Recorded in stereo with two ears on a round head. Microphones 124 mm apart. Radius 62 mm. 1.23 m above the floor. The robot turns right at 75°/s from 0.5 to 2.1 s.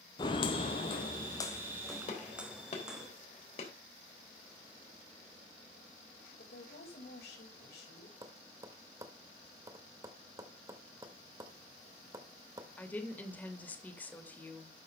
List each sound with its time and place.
0.2 s footsteps: 30° left (ahead or behind), 1.4 m; by 3.1 s 5° right (ahead or behind), 3 m
2.1 s a gunshot: 50° left (ahead or behind), 3.5 m
6.4 s a woman speaking: 80° left, 6 m
8.2 s tapping: 25° right (ahead or behind), 1.2 m
12.8 s a woman speaking: 10° left (ahead or behind), 2 m